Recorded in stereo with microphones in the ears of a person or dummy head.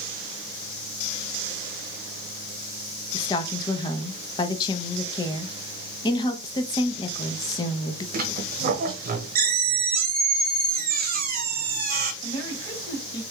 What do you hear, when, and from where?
3.1 s a woman speaking: 30° left (ahead or behind), 0.8 m
8.1 s a squeak: 45° right (ahead or behind), 0.6 m
12.2 s a woman speaking: 25° left (ahead or behind), 1.8 m